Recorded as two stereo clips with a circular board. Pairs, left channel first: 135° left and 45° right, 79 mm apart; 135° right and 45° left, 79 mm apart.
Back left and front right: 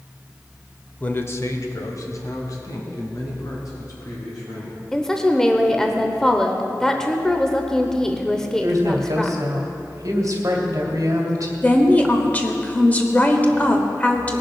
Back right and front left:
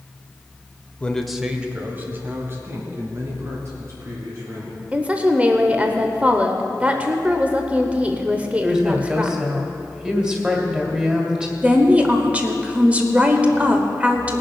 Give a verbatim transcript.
When did Sage Grouse is now extinct in many parts of its previous reign. In such a melee as then followed, that trooper was lucky indeed who escaped without scrap. He was frightened at reality. Then the archer comes right up out of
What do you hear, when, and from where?
1.0 s a man speaking: straight behind, 0.8 m; by 4.8 s 95° left, 5.5 m
4.9 s a woman speaking: 70° left, 0.8 m
8.6 s a woman speaking: 30° right, 1.9 m
11.6 s a woman speaking: 95° left, 0.9 m